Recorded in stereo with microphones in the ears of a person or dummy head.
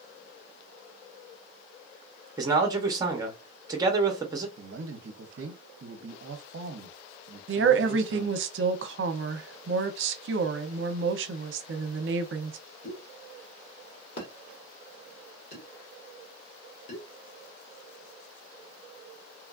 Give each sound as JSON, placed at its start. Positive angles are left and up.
{"t": 2.4, "sound": "a man speaking", "side_deg": -20, "distance_m": 0.8}
{"t": 4.6, "sound": "a man speaking", "side_deg": -50, "distance_m": 0.7}
{"t": 7.5, "sound": "a woman speaking", "side_deg": -65, "distance_m": 0.7}
{"t": 12.8, "sound": "a pop", "side_deg": 65, "distance_m": 1.8}